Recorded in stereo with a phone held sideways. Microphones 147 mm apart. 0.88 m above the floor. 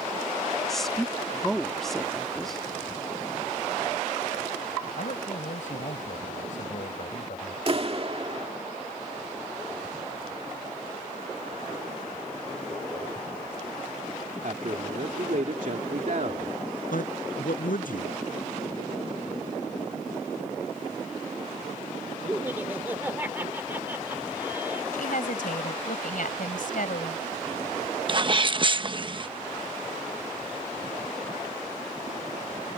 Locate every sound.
0.7 s a woman speaking: centre (ahead or behind)
5.0 s a man speaking: 65° left (ahead or behind)
7.7 s a clap: 45° right (ahead or behind)
14.4 s a man speaking: 65° right (ahead or behind)
16.9 s a man speaking: 75° left (ahead or behind)
22.3 s laughter: 15° right (ahead or behind)
24.9 s a woman speaking: 70° left (ahead or behind)
28.1 s a sneeze: 35° right (ahead or behind)